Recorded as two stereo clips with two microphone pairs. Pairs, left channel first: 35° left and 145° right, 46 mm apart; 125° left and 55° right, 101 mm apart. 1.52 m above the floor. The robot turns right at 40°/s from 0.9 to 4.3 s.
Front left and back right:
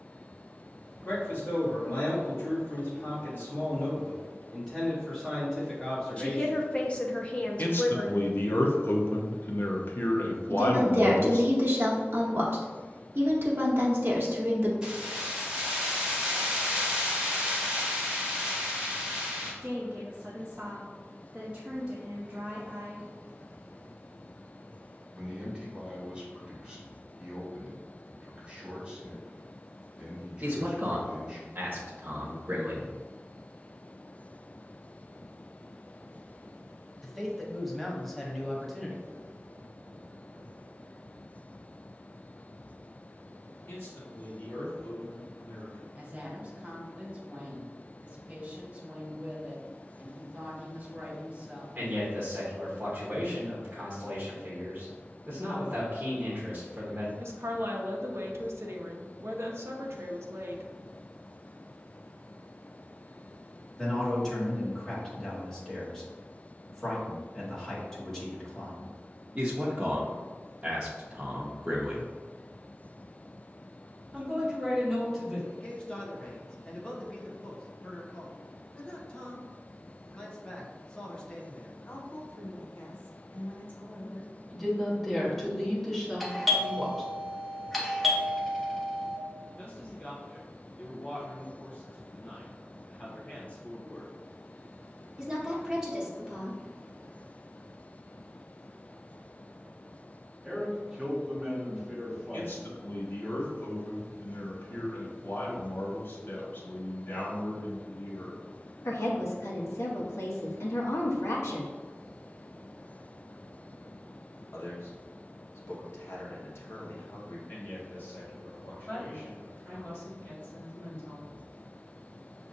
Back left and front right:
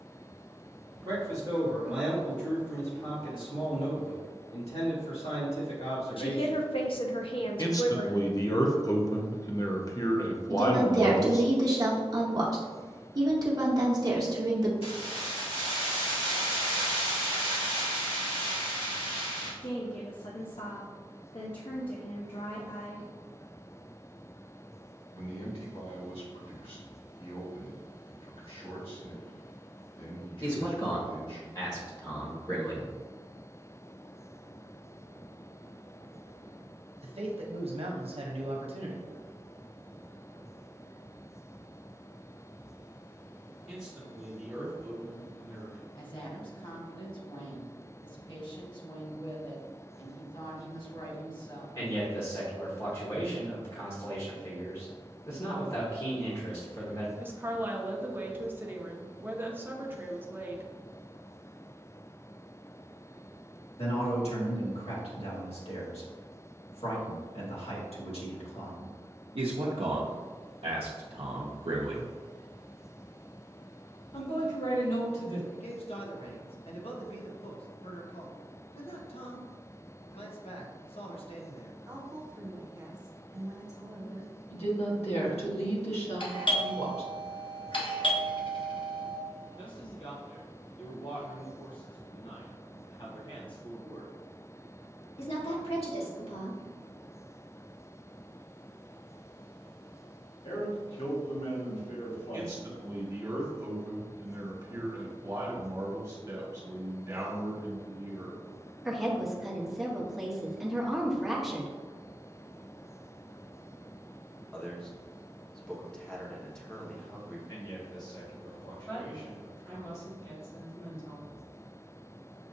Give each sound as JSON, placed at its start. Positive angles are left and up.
{"t": 1.1, "sound": "a man speaking", "azimuth_deg": -10, "distance_m": 1.9}
{"t": 6.2, "sound": "a woman speaking", "azimuth_deg": 105, "distance_m": 0.7}
{"t": 7.6, "sound": "a man speaking", "azimuth_deg": 75, "distance_m": 0.7}
{"t": 10.5, "sound": "a woman speaking", "azimuth_deg": -110, "distance_m": 0.8}
{"t": 14.8, "sound": "keys jangling", "azimuth_deg": 145, "distance_m": 1.9}
{"t": 19.6, "sound": "a woman speaking", "azimuth_deg": 155, "distance_m": 0.7}
{"t": 25.1, "sound": "a man speaking", "azimuth_deg": 150, "distance_m": 1.7}
{"t": 30.4, "sound": "a man speaking", "azimuth_deg": 175, "distance_m": 1.1}
{"t": 37.0, "sound": "a man speaking", "azimuth_deg": -50, "distance_m": 0.9}
{"t": 43.7, "sound": "a man speaking", "azimuth_deg": 20, "distance_m": 1.1}
{"t": 46.0, "sound": "a woman speaking", "azimuth_deg": 160, "distance_m": 1.5}
{"t": 51.8, "sound": "a man speaking", "azimuth_deg": 160, "distance_m": 1.1}
{"t": 57.2, "sound": "a woman speaking", "azimuth_deg": -125, "distance_m": 0.6}
{"t": 63.8, "sound": "a man speaking", "azimuth_deg": 120, "distance_m": 1.9}
{"t": 69.3, "sound": "a man speaking", "azimuth_deg": -80, "distance_m": 0.6}
{"t": 74.1, "sound": "a man speaking", "azimuth_deg": 125, "distance_m": 1.8}
{"t": 75.5, "sound": "a man speaking", "azimuth_deg": 110, "distance_m": 1.0}
{"t": 81.9, "sound": "a woman speaking", "azimuth_deg": 0, "distance_m": 1.4}
{"t": 84.5, "sound": "a woman speaking", "azimuth_deg": 125, "distance_m": 1.4}
{"t": 86.2, "sound": "a doorbell", "azimuth_deg": 130, "distance_m": 0.7}
{"t": 89.6, "sound": "a man speaking", "azimuth_deg": 95, "distance_m": 0.9}
{"t": 95.2, "sound": "a woman speaking", "azimuth_deg": 145, "distance_m": 1.4}
{"t": 100.4, "sound": "a man speaking", "azimuth_deg": 140, "distance_m": 1.4}
{"t": 102.3, "sound": "a man speaking", "azimuth_deg": 5, "distance_m": 1.5}
{"t": 108.8, "sound": "a woman speaking", "azimuth_deg": 35, "distance_m": 1.0}
{"t": 114.5, "sound": "a man speaking", "azimuth_deg": 45, "distance_m": 1.1}
{"t": 117.5, "sound": "a man speaking", "azimuth_deg": 80, "distance_m": 1.6}
{"t": 118.9, "sound": "a woman speaking", "azimuth_deg": 75, "distance_m": 1.7}